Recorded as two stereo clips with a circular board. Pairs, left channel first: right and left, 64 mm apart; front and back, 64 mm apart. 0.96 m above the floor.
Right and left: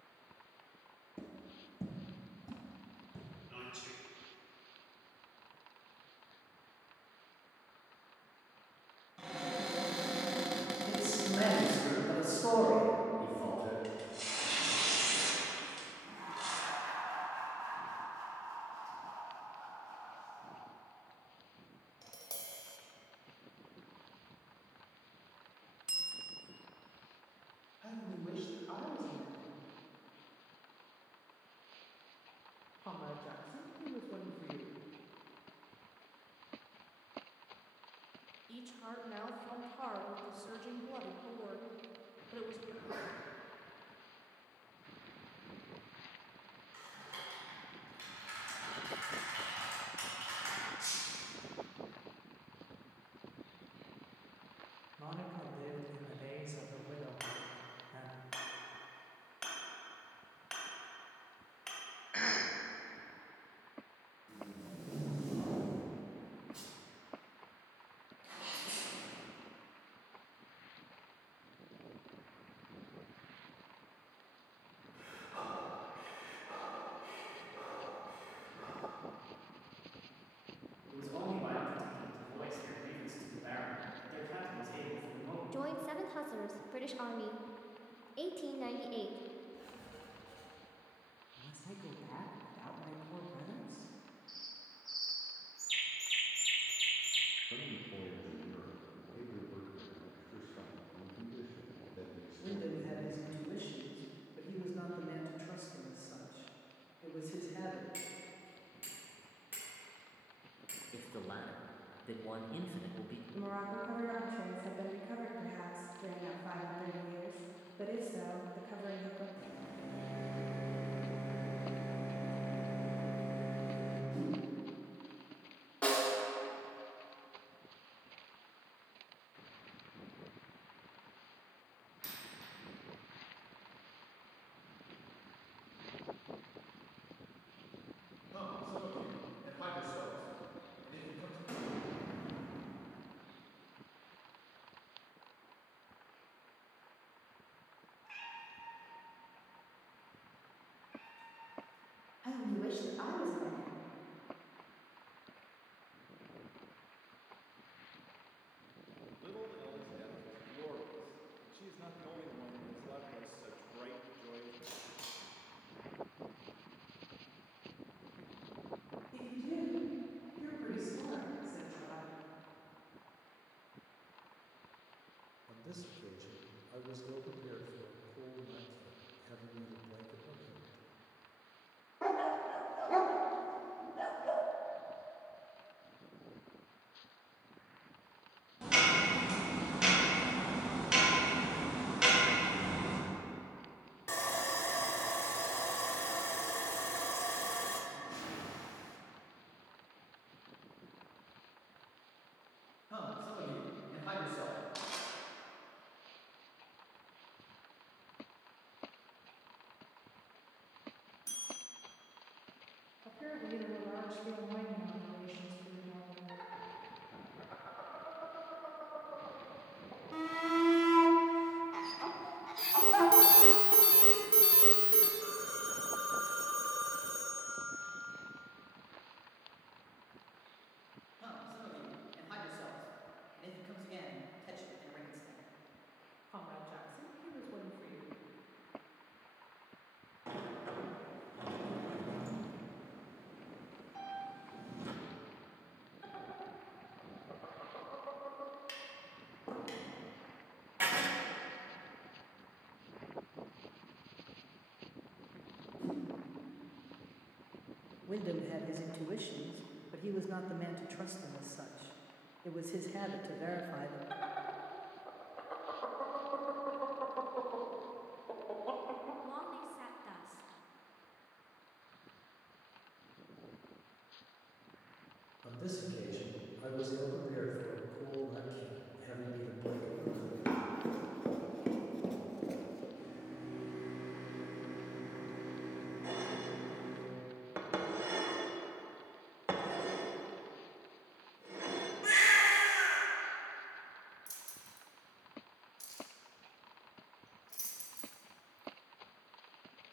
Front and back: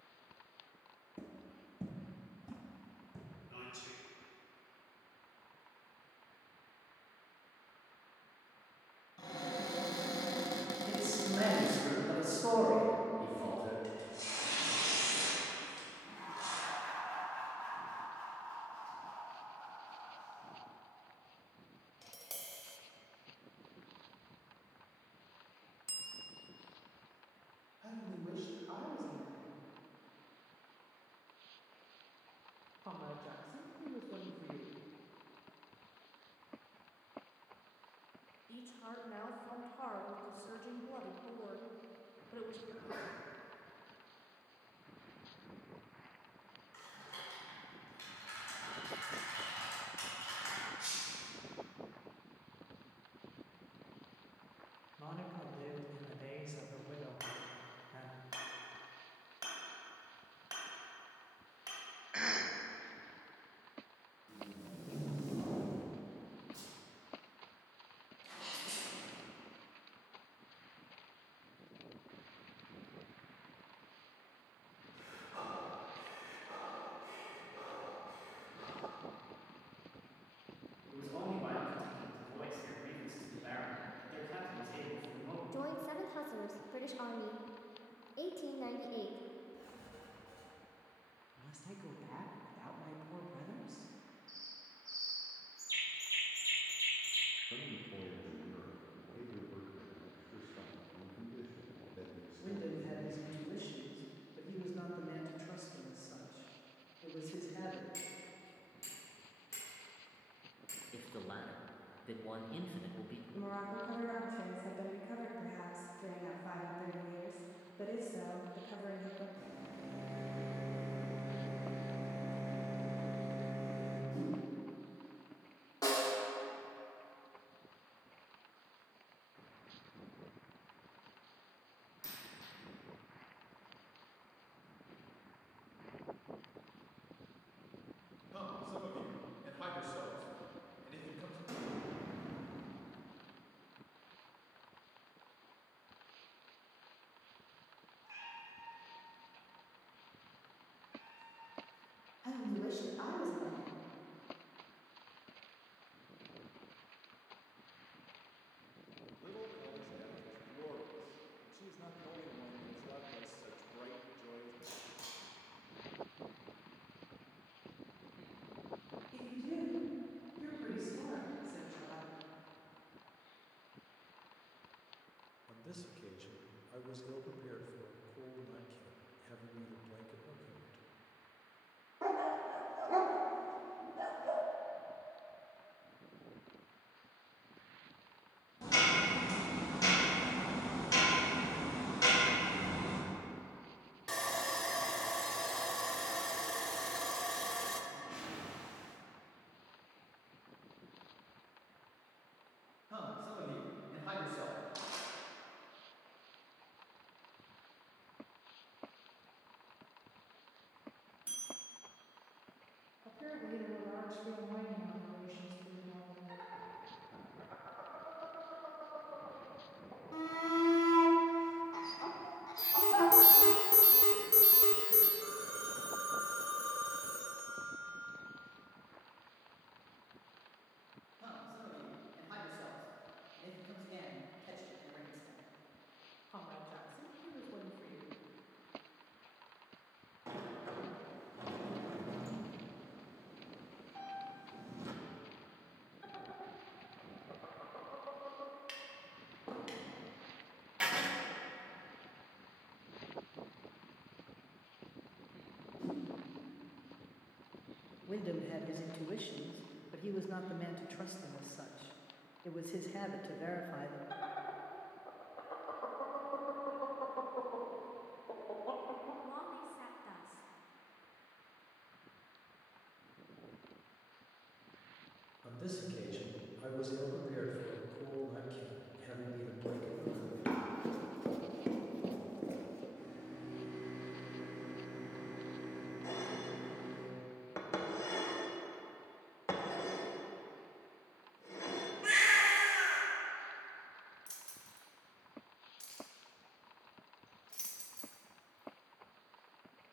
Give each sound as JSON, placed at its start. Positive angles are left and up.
{"t": 1.2, "sound": "footsteps", "azimuth_deg": -150, "distance_m": 1.0}
{"t": 3.5, "sound": "a man speaking", "azimuth_deg": 10, "distance_m": 2.5}
{"t": 9.2, "sound": "a cupboard door", "azimuth_deg": 10, "distance_m": 0.6}
{"t": 10.8, "sound": "a man speaking", "azimuth_deg": -125, "distance_m": 1.6}
{"t": 13.8, "sound": "tearing paper", "azimuth_deg": -5, "distance_m": 1.4}
{"t": 16.0, "sound": "laughter", "azimuth_deg": 70, "distance_m": 2.5}
{"t": 22.0, "sound": "tapping", "azimuth_deg": -90, "distance_m": 0.5}
{"t": 25.9, "sound": "a bell", "azimuth_deg": 20, "distance_m": 0.6}
{"t": 27.8, "sound": "a woman speaking", "azimuth_deg": -165, "distance_m": 1.6}
{"t": 32.8, "sound": "a woman speaking", "azimuth_deg": -150, "distance_m": 0.7}
{"t": 38.5, "sound": "a woman speaking", "azimuth_deg": 10, "distance_m": 0.7}
{"t": 42.7, "sound": "a sneeze", "azimuth_deg": 65, "distance_m": 0.7}
{"t": 46.7, "sound": "typing on a keyboard", "azimuth_deg": 45, "distance_m": 2.0}
{"t": 50.8, "sound": "breaking glass", "azimuth_deg": -110, "distance_m": 1.9}
{"t": 55.0, "sound": "a man speaking", "azimuth_deg": 65, "distance_m": 0.9}
{"t": 57.2, "sound": "hammering", "azimuth_deg": -175, "distance_m": 1.7}
{"t": 62.1, "sound": "a cough", "azimuth_deg": -130, "distance_m": 0.5}
{"t": 64.3, "sound": "tape being pulled", "azimuth_deg": 165, "distance_m": 2.0}
{"t": 68.2, "sound": "a sneeze", "azimuth_deg": 80, "distance_m": 0.9}
{"t": 74.9, "sound": "breathing", "azimuth_deg": 150, "distance_m": 1.3}
{"t": 80.9, "sound": "a man speaking", "azimuth_deg": 110, "distance_m": 2.5}
{"t": 85.5, "sound": "a woman speaking", "azimuth_deg": -10, "distance_m": 0.6}
{"t": 89.5, "sound": "writing", "azimuth_deg": 10, "distance_m": 1.7}
{"t": 91.4, "sound": "a woman speaking", "azimuth_deg": -110, "distance_m": 0.7}
{"t": 94.3, "sound": "a bird", "azimuth_deg": 180, "distance_m": 1.2}
{"t": 97.5, "sound": "a man speaking", "azimuth_deg": -60, "distance_m": 0.7}
{"t": 102.4, "sound": "a man speaking", "azimuth_deg": -40, "distance_m": 1.4}
{"t": 107.9, "sound": "hammering", "azimuth_deg": 30, "distance_m": 2.5}
{"t": 110.9, "sound": "a man speaking", "azimuth_deg": -55, "distance_m": 0.7}
{"t": 113.3, "sound": "a woman speaking", "azimuth_deg": 35, "distance_m": 0.7}
{"t": 119.4, "sound": "a microwave", "azimuth_deg": -140, "distance_m": 1.2}
{"t": 124.1, "sound": "a whoosh", "azimuth_deg": 10, "distance_m": 2.0}
{"t": 125.8, "sound": "a snare drum", "azimuth_deg": -20, "distance_m": 1.0}
{"t": 132.0, "sound": "a dropped coin", "azimuth_deg": 0, "distance_m": 2.0}
{"t": 138.3, "sound": "a man speaking", "azimuth_deg": -90, "distance_m": 1.5}
{"t": 141.5, "sound": "an explosion", "azimuth_deg": -150, "distance_m": 1.1}
{"t": 148.0, "sound": "a cat meowing", "azimuth_deg": -175, "distance_m": 1.5}
{"t": 152.2, "sound": "a woman speaking", "azimuth_deg": -25, "distance_m": 1.5}
{"t": 159.2, "sound": "a man speaking", "azimuth_deg": 25, "distance_m": 0.7}
{"t": 164.6, "sound": "a camera shutter", "azimuth_deg": -20, "distance_m": 1.8}
{"t": 169.1, "sound": "a woman speaking", "azimuth_deg": -85, "distance_m": 2.5}
{"t": 175.5, "sound": "a man speaking", "azimuth_deg": 85, "distance_m": 0.7}
{"t": 182.0, "sound": "a dog barking", "azimuth_deg": -165, "distance_m": 0.7}
{"t": 188.6, "sound": "ticking", "azimuth_deg": 10, "distance_m": 1.4}
{"t": 194.1, "sound": "sawing", "azimuth_deg": -80, "distance_m": 0.6}
{"t": 197.9, "sound": "a whoosh", "azimuth_deg": -105, "distance_m": 0.8}
{"t": 202.9, "sound": "a man speaking", "azimuth_deg": -130, "distance_m": 1.4}
{"t": 204.8, "sound": "crushing", "azimuth_deg": -175, "distance_m": 1.7}
{"t": 211.3, "sound": "a bell", "azimuth_deg": -115, "distance_m": 1.5}
{"t": 213.1, "sound": "a woman speaking", "azimuth_deg": 175, "distance_m": 0.8}
{"t": 216.3, "sound": "laughter", "azimuth_deg": -165, "distance_m": 1.1}
{"t": 220.1, "sound": "a shout", "azimuth_deg": -5, "distance_m": 0.6}
{"t": 222.6, "sound": "an alarm", "azimuth_deg": -20, "distance_m": 0.7}
{"t": 225.2, "sound": "a phone ringing", "azimuth_deg": -170, "distance_m": 1.3}
{"t": 231.2, "sound": "a man speaking", "azimuth_deg": 175, "distance_m": 1.7}
{"t": 236.3, "sound": "a woman speaking", "azimuth_deg": 45, "distance_m": 1.0}
{"t": 240.3, "sound": "a sliding door", "azimuth_deg": 135, "distance_m": 0.6}
{"t": 243.9, "sound": "a piano", "azimuth_deg": -65, "distance_m": 1.3}
{"t": 246.0, "sound": "laughter", "azimuth_deg": -60, "distance_m": 0.7}
{"t": 248.7, "sound": "tapping", "azimuth_deg": -110, "distance_m": 1.0}
{"t": 250.8, "sound": "writing", "azimuth_deg": 115, "distance_m": 0.6}
{"t": 255.8, "sound": "a whoosh", "azimuth_deg": -60, "distance_m": 0.8}
{"t": 258.1, "sound": "a man speaking", "azimuth_deg": 55, "distance_m": 0.6}
{"t": 264.1, "sound": "laughter", "azimuth_deg": -10, "distance_m": 1.0}
{"t": 269.2, "sound": "a woman speaking", "azimuth_deg": 0, "distance_m": 0.8}
{"t": 275.4, "sound": "a man speaking", "azimuth_deg": -80, "distance_m": 1.4}
{"t": 279.6, "sound": "running footsteps", "azimuth_deg": -30, "distance_m": 1.4}
{"t": 282.9, "sound": "a microwave", "azimuth_deg": 75, "distance_m": 2.5}
{"t": 286.0, "sound": "dishes clattering", "azimuth_deg": 40, "distance_m": 0.6}
{"t": 292.0, "sound": "a baby crying", "azimuth_deg": -105, "distance_m": 1.5}
{"t": 294.3, "sound": "keys jangling", "azimuth_deg": -75, "distance_m": 1.0}